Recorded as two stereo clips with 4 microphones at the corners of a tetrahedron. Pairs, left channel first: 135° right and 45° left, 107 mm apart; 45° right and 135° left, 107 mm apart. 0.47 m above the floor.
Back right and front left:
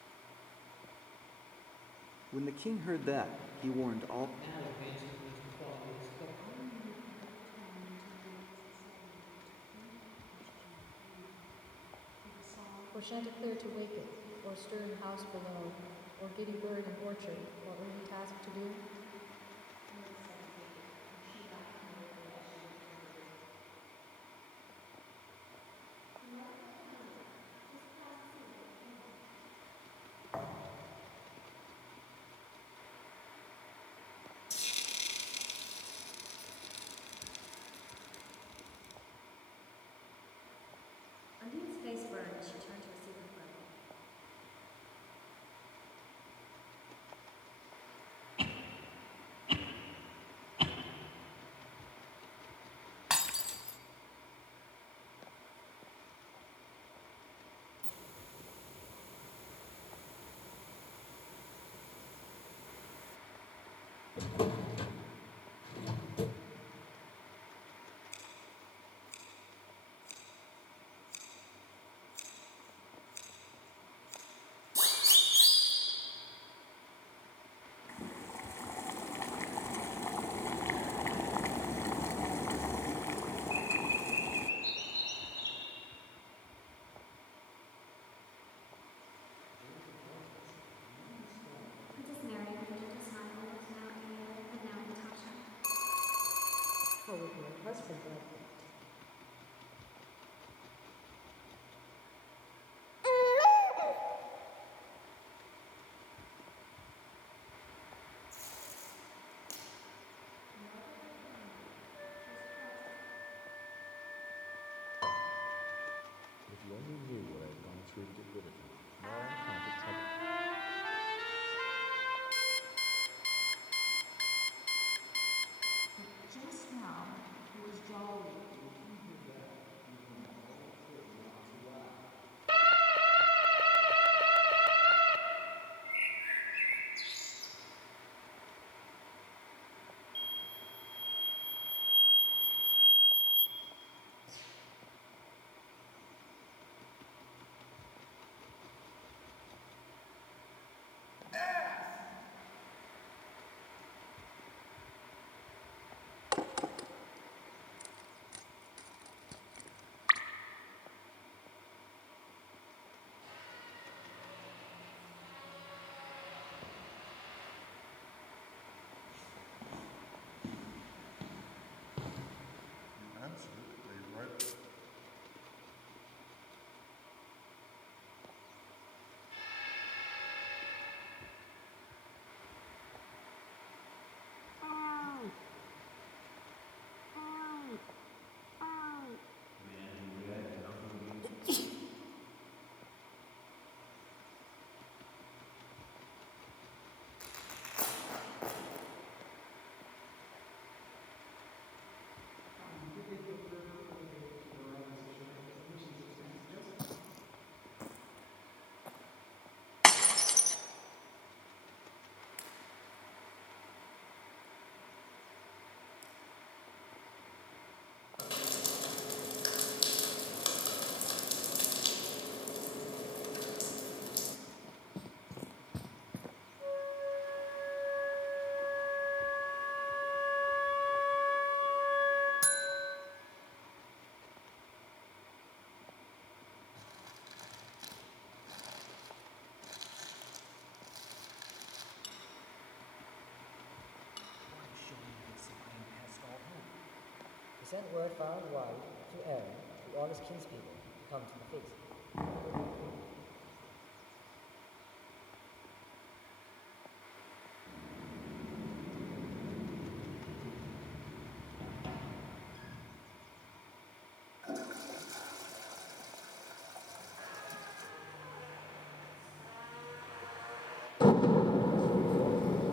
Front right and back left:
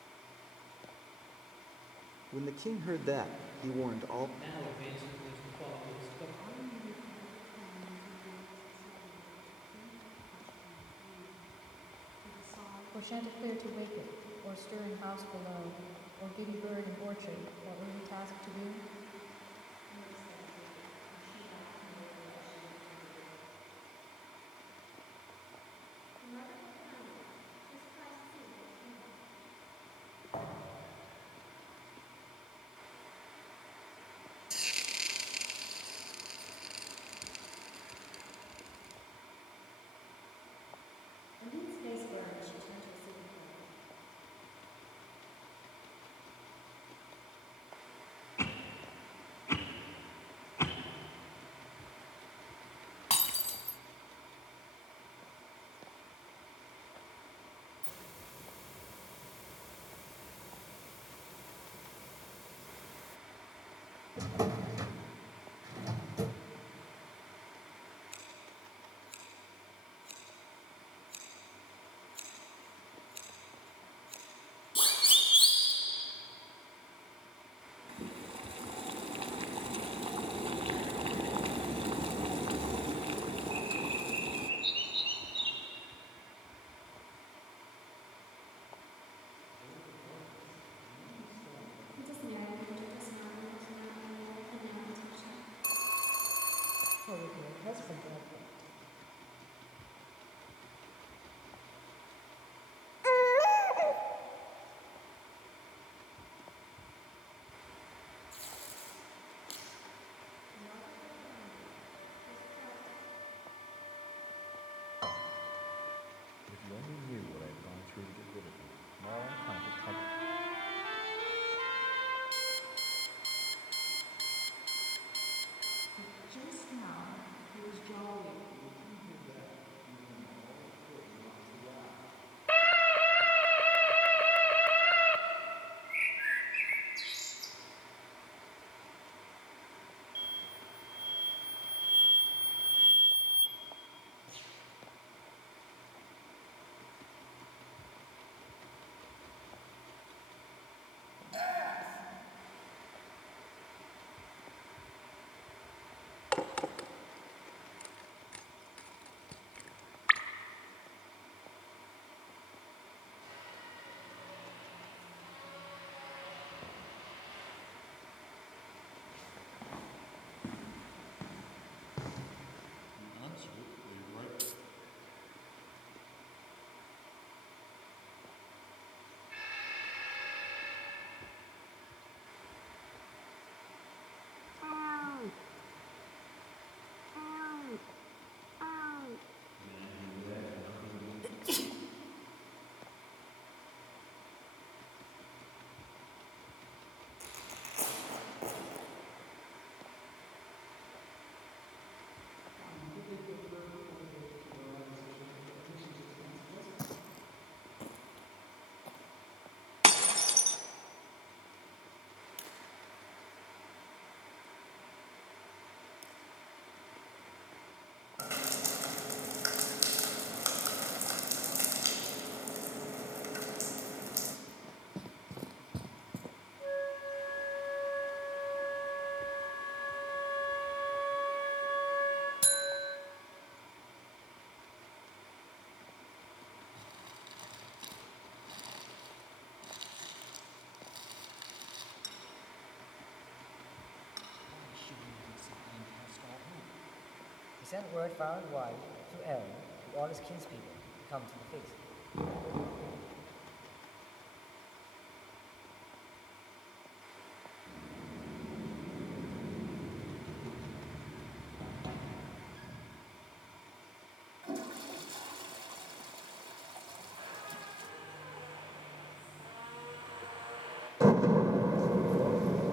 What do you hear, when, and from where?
2.3 s a man speaking: 105° left, 0.9 m
4.4 s a man speaking: 130° right, 8 m
6.4 s a woman speaking: 65° left, 5 m
12.9 s a woman speaking: 85° left, 2.5 m
19.9 s a woman speaking: 55° right, 8 m
26.2 s a woman speaking: 40° left, 8 m
30.3 s a thud: 50° right, 4.5 m
34.5 s frying: 140° right, 2 m
41.4 s a woman speaking: 40° right, 6.5 m
48.4 s a whoosh: 20° left, 1.6 m
53.1 s breaking glass: 40° right, 0.9 m
57.8 s a hiss: 45° left, 0.9 m
64.2 s a drawer: 170° right, 0.7 m
68.1 s scissors: 160° left, 5 m
74.8 s a siren: 15° right, 4.5 m
77.9 s boiling: 160° left, 1.4 m
83.5 s a bird: 105° left, 3 m
89.5 s a man speaking: 120° right, 9.5 m
91.9 s a woman speaking: 145° left, 6.5 m
95.6 s a phone ringing: 90° right, 1.5 m
97.1 s a woman speaking: 125° left, 2 m
103.0 s a baby crying: 105° right, 0.9 m
108.3 s tape being pulled: 70° right, 5.5 m
110.5 s a woman speaking: 80° left, 5.5 m
112.0 s a flute: 55° right, 1.8 m
115.0 s a piano: straight behind, 1.3 m
116.5 s a man speaking: 110° right, 1.4 m
119.0 s a trumpet: 140° left, 4 m
122.3 s an alarm clock: 150° left, 1.1 m
126.0 s a woman speaking: 80° right, 4.5 m
128.5 s a man speaking: 165° right, 9 m
132.5 s a scream: 25° left, 1.8 m
135.8 s a bird: 135° right, 3.5 m
140.2 s an explosion: 165° left, 0.6 m
144.3 s a gunshot: 100° left, 5 m
151.2 s a shout: 145° left, 2.5 m
156.3 s a crack: 25° left, 0.9 m
163.0 s a squeak: 90° left, 10 m
166.5 s footsteps: 50° left, 5.5 m; by 172.7 s 5° left, 3 m
172.8 s a man speaking: 15° right, 3 m
174.4 s a dropped coin: 145° left, 0.5 m
179.3 s an alarm: 145° right, 9.5 m
184.5 s a cat meowing: 170° right, 0.7 m
189.6 s a man speaking: 135° left, 5.5 m
191.2 s a sneeze: 135° right, 1.6 m
197.2 s tearing paper: 145° left, 5.5 m
202.6 s a man speaking: 120° left, 9 m
206.8 s footsteps: 95° right, 1.0 m; by 210.0 s 55° right, 3.5 m
209.8 s breaking glass: 140° left, 1.0 m
212.4 s a pop: 115° left, 4 m
218.2 s dripping: 165° right, 1.7 m
224.5 s running footsteps: 120° right, 1.0 m; by 226.4 s 115° left, 1.0 m
226.6 s a flute: straight ahead, 5.5 m
232.4 s a buzzer: 170° left, 0.9 m
236.8 s crumpling: 95° left, 2.5 m
242.0 s a bell: 165° right, 3.5 m
244.5 s a man speaking: 110° left, 2.5 m
247.6 s a man speaking: 45° left, 1.9 m
252.1 s knocking: 155° left, 3 m
257.7 s a sliding door: 85° left, 4.5 m
264.4 s a toilet flushing: 95° left, 1.2 m
266.9 s a squeak: 95° left, 3 m
271.0 s a door slam: 175° right, 0.7 m